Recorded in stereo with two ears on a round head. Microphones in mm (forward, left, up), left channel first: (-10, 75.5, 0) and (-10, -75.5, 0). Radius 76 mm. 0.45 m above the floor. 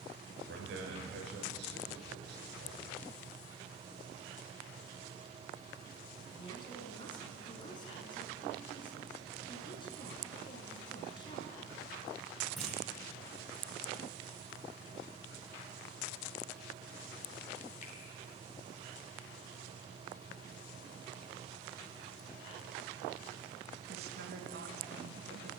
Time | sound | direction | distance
0.5 | a man speaking | 70° right (ahead or behind) | 6.5 m
6.3 | a woman speaking | 30° left (ahead or behind) | 5 m
12.6 | a clunk | centre (ahead or behind) | 8.5 m
17.8 | a finger snap | 50° left (ahead or behind) | 3.5 m
23.9 | a woman speaking | 65° right (ahead or behind) | 3.5 m